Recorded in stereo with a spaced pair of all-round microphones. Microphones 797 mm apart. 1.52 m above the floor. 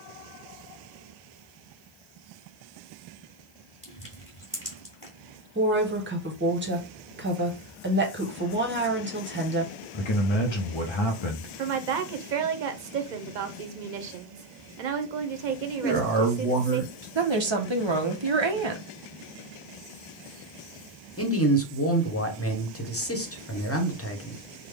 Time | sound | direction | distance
3.8 | crushing | 10° right (ahead or behind) | 2.0 m
5.5 | a woman speaking | 15° right (ahead or behind) | 0.9 m
9.9 | a man speaking | 40° left (ahead or behind) | 0.5 m
11.6 | a woman speaking | 70° right (ahead or behind) | 0.7 m
15.8 | a man speaking | 35° right (ahead or behind) | 0.7 m
17.1 | a woman speaking | 35° right (ahead or behind) | 0.7 m
21.2 | a man speaking | 20° left (ahead or behind) | 0.8 m